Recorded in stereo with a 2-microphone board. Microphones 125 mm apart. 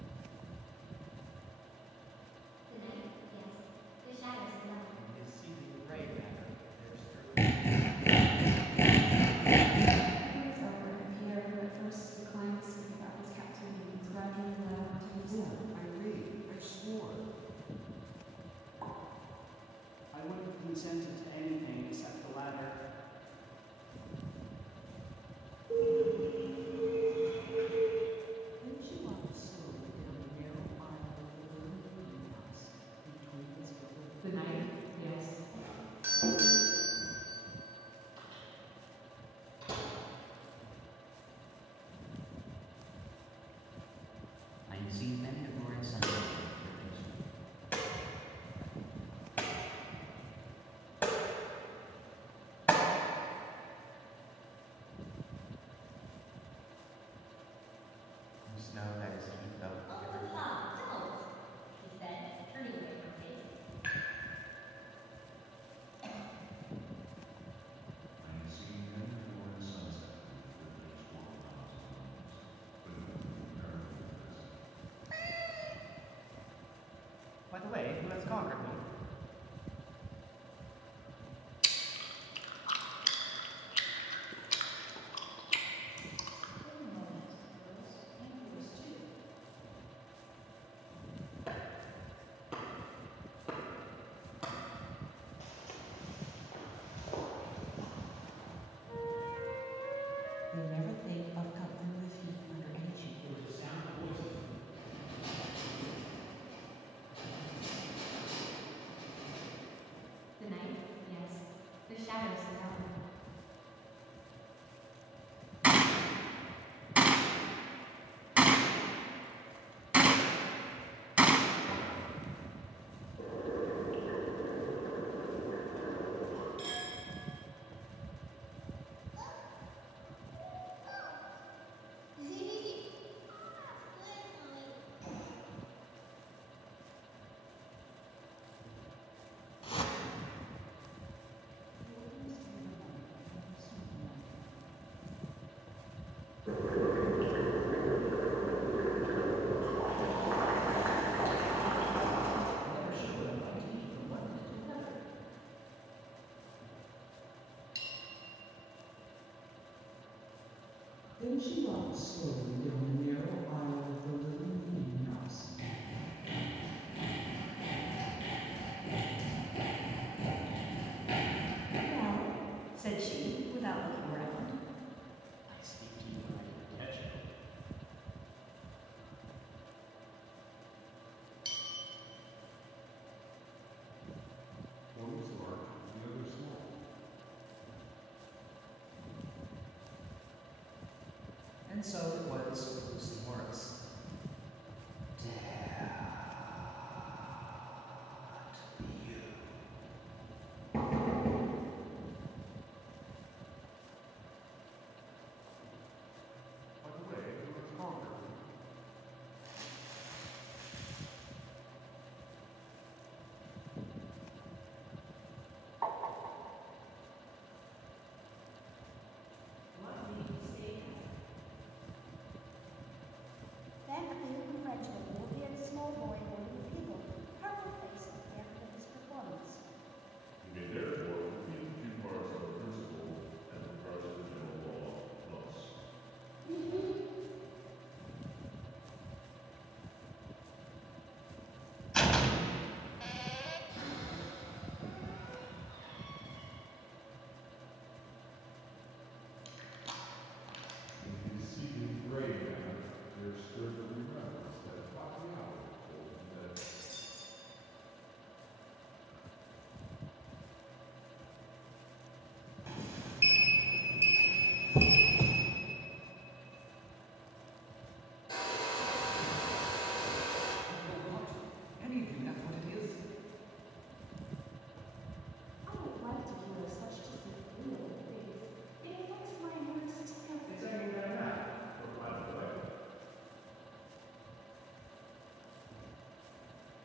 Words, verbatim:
And you see the gray matter, there's early evidence. The war is over, and Pierre, at first declining to speak about his captivity, is gradually allowed to do so. No, Irene, I swore. I wouldn't have consented to anything except the latter. Don't you want so to get on the narrow aisle of the burning greenhouse between its double... Good night, yes. I have seen many a glorious sunset from here personally. You smell that his teeth fell from the Oh, gibberish? Mom, don't! He said, turning away from Kate. I have seen many a glorious sunset from the Clifton's four thousand homes, but nothing comparable to this. By the way, who has conquered me? Wait a moment, girls, and boys too. They never think of cutting the heat under any cheap. There was a sound of voices. The night, yes. The shadows around. You'll always be the light that never seemed light before. I never should have liked to eat from one minute to another. Don't you walk slowly down the narrow aisle of the little meeting house? Well, said she, without looking around. I speak to you when I can get you. One was large, the other small. And so it was with Lucy Morris. Dad, you. By the way, who has conquered me? What made you say that? Then appeared in French video being a small boy holding a table, purple face at the end of his performance. He may therefore complete the two parts of the principle and the parts of the general law thus. In the exceeding gray matter, there stirred the remembrance that Battiato told him that You know what? Any of you know what it is? I don't like to hear such disagreeable things. It affects my nerves terribly. It's any better now. But by the way,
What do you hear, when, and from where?
2.7 s a woman speaking: 35° right (ahead or behind), 3.5 m
5.0 s a man speaking: 5° right (ahead or behind), 1.5 m
7.4 s sawing: 20° left (ahead or behind), 0.6 m
10.2 s a woman speaking: 25° right (ahead or behind), 1.2 m
15.0 s a man speaking: 15° right (ahead or behind), 1.7 m
18.8 s a pop: 30° right (ahead or behind), 1.7 m
20.1 s a man speaking: 40° left (ahead or behind), 1.5 m
25.7 s a bird: 20° right (ahead or behind), 1.4 m
28.6 s a woman speaking: 20° right (ahead or behind), 1.4 m
34.2 s a woman speaking: 35° right (ahead or behind), 3 m
35.5 s a doorbell: 20° right (ahead or behind), 1.4 m
38.2 s a microwave: 40° right (ahead or behind), 3 m
44.7 s a man speaking: 10° left (ahead or behind), 1.6 m
46.0 s hammering: 15° left (ahead or behind), 1.2 m
58.5 s a man speaking: 5° left (ahead or behind), 1.3 m
59.9 s a woman speaking: 15° left (ahead or behind), 1.7 m
63.8 s tapping: 15° right (ahead or behind), 1.7 m
66.0 s a cough: 5° left (ahead or behind), 1.8 m
68.2 s a man speaking: 35° right (ahead or behind), 3.5 m
74.8 s a cat meowing: 30° right (ahead or behind), 0.5 m
77.5 s a man speaking: 10° left (ahead or behind), 1.0 m
81.6 s chewing: 70° left (ahead or behind), 0.6 m
86.6 s a woman speaking: 45° left (ahead or behind), 1.7 m
91.5 s chopping: 5° right (ahead or behind), 3 m
95.4 s footsteps: 70° left (ahead or behind), 2.0 m; by 98.5 s 60° left (ahead or behind), 3.5 m
98.9 s a flute: 40° left (ahead or behind), 1.2 m
100.5 s a woman speaking: 25° left (ahead or behind), 1.1 m
103.2 s a man speaking: 50° right (ahead or behind), 3.5 m
104.6 s breathing: 45° left (ahead or behind), 3 m
110.4 s a woman speaking: centre (ahead or behind), 2 m
115.6 s a gunshot: 10° right (ahead or behind), 0.5 m
121.7 s knocking: 20° left (ahead or behind), 2.5 m
123.2 s boiling: 75° left (ahead or behind), 3 m
126.6 s a clink: 50° right (ahead or behind), 3 m
129.2 s a child speaking: 35° right (ahead or behind), 1.5 m
135.0 s a cupboard door: 70° left (ahead or behind), 1.3 m
139.6 s a whoosh: 50° left (ahead or behind), 0.8 m
141.8 s a woman speaking: 5° left (ahead or behind), 1.4 m
146.5 s boiling: 20° right (ahead or behind), 2.5 m
152.6 s a man speaking: 45° right (ahead or behind), 2.5 m
157.8 s a bell: 30° right (ahead or behind), 1.3 m
161.2 s a woman speaking: 25° left (ahead or behind), 3 m
165.6 s sawing: 45° left (ahead or behind), 3.5 m
171.9 s a woman speaking: 10° left (ahead or behind), 1.3 m
175.5 s a man speaking: 35° right (ahead or behind), 1.5 m
181.4 s a bell: 40° right (ahead or behind), 1.2 m
184.9 s a man speaking: 70° right (ahead or behind), 3 m
191.7 s a man speaking: 5° right (ahead or behind), 1.2 m
195.2 s whispering: 15° right (ahead or behind), 1.5 m
200.7 s knocking: centre (ahead or behind), 3 m
206.8 s a man speaking: 10° right (ahead or behind), 1.2 m
209.4 s crumpling: 25° right (ahead or behind), 1.3 m
215.8 s tapping: 30° right (ahead or behind), 0.7 m
219.7 s a woman speaking: 20° right (ahead or behind), 2.5 m
223.9 s a woman speaking: 20° right (ahead or behind), 0.9 m
230.4 s a man speaking: 5° right (ahead or behind), 1.7 m
236.4 s a child speaking: 40° right (ahead or behind), 3 m
241.9 s a door slam: 5° left (ahead or behind), 0.6 m
243.7 s a cupboard door: 30° left (ahead or behind), 3.5 m
249.4 s crushing: 55° right (ahead or behind), 1.2 m
251.0 s a man speaking: 45° left (ahead or behind), 2 m
256.6 s dishes clattering: 45° left (ahead or behind), 2.5 m
262.7 s a sliding door: 20° right (ahead or behind), 1.0 m
264.8 s a squeak: 20° left (ahead or behind), 0.9 m
268.3 s a hair dryer: 40° left (ahead or behind), 1.3 m
270.7 s a man speaking: 15° right (ahead or behind), 1.4 m
275.7 s a woman speaking: 30° right (ahead or behind), 2.0 m
280.5 s a man speaking: 25° left (ahead or behind), 2.5 m